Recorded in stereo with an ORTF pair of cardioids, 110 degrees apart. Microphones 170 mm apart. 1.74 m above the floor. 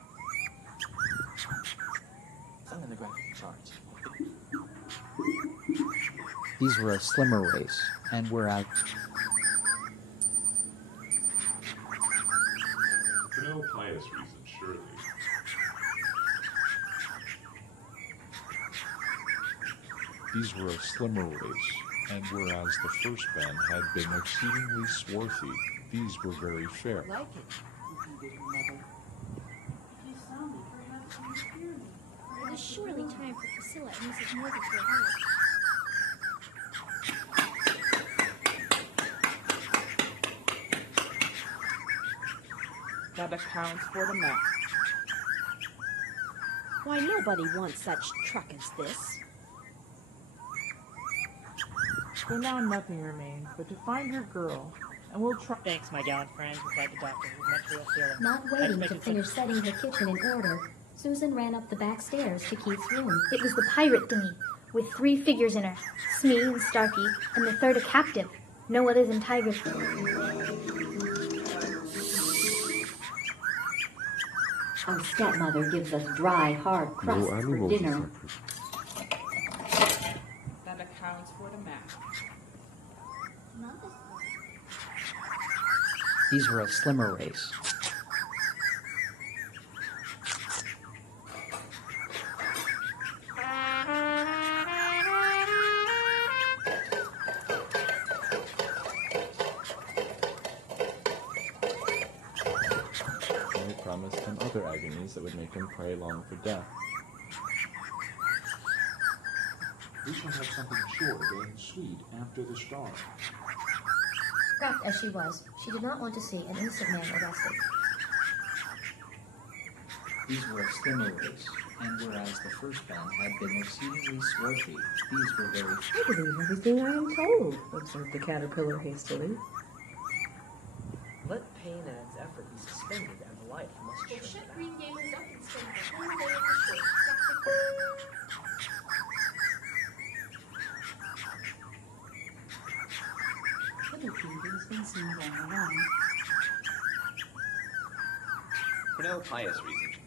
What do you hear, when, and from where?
2.7 s a man speaking: 25° right, 1.8 m
4.2 s boiling: 70° left, 5.5 m
6.6 s a man speaking: 20° left, 0.5 m
8.8 s an alarm: 70° right, 7 m
13.4 s a man speaking: 65° right, 5 m
20.3 s a man speaking: 45° left, 0.7 m
27.0 s a woman speaking: 55° right, 1.7 m
29.9 s a woman speaking: 65° left, 3.5 m
32.4 s a woman speaking: 45° right, 1.1 m
37.1 s a clap: 55° right, 2.5 m
43.2 s a woman speaking: 5° right, 0.8 m
46.9 s a woman speaking: 45° right, 0.6 m
52.3 s a woman speaking: 15° right, 0.9 m
55.6 s a man speaking: 35° right, 0.6 m
58.2 s a woman speaking: 60° left, 1.7 m
63.3 s a woman speaking: 10° left, 1.2 m
69.7 s a guitar: 40° left, 2.5 m
71.9 s a hiss: 40° right, 0.9 m
74.9 s a woman speaking: 15° right, 1.9 m
77.0 s a man speaking: 15° left, 0.5 m
78.5 s keys jangling: 45° left, 2.0 m
80.7 s a woman speaking: 65° left, 2.5 m
83.5 s a woman speaking: 45° right, 2 m
86.3 s a man speaking: straight ahead, 1.0 m
87.6 s tearing paper: 5° right, 0.6 m
91.3 s cutlery clinking: 70° left, 4 m
93.4 s a trumpet: 65° left, 0.9 m
96.7 s dripping: 50° right, 3 m
103.5 s a man speaking: 25° right, 0.8 m
110.0 s a man speaking: 25° right, 2 m
114.6 s a woman speaking: 20° left, 2 m
120.3 s a man speaking: 60° left, 2.5 m
125.9 s a woman speaking: 20° right, 1.7 m
131.2 s a man speaking: 5° right, 2 m
134.1 s a woman speaking: 60° right, 4 m
137.5 s a piano: 10° left, 1.1 m
143.9 s a woman speaking: 60° right, 2.5 m
149.0 s a man speaking: 5° left, 1.8 m